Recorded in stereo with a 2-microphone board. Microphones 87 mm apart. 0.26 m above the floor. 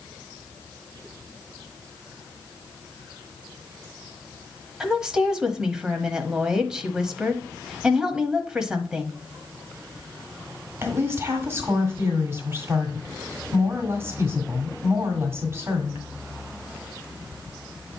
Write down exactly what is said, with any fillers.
"Come upstairs with me for a minute, Lloyd," she whispered, "and help me look for something." At least half a score of theories were started, more or less feasible, more or less absurd.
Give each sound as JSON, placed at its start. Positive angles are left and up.
{"t": 4.8, "sound": "a woman speaking", "side_deg": -10, "distance_m": 1.1}
{"t": 10.8, "sound": "a woman speaking", "side_deg": -30, "distance_m": 1.6}